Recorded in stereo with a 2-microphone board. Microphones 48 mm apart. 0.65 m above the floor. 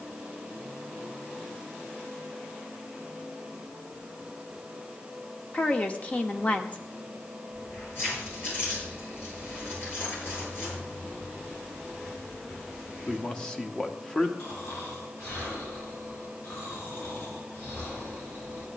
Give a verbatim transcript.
Couriers came and went. We must see what further.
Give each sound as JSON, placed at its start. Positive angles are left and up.
{"t": 5.5, "sound": "a woman speaking", "side_deg": 30, "distance_m": 1.2}
{"t": 7.5, "sound": "keys jangling", "side_deg": 50, "distance_m": 7.5}
{"t": 13.1, "sound": "a man speaking", "side_deg": 15, "distance_m": 1.3}
{"t": 14.4, "sound": "snoring", "side_deg": 65, "distance_m": 7.0}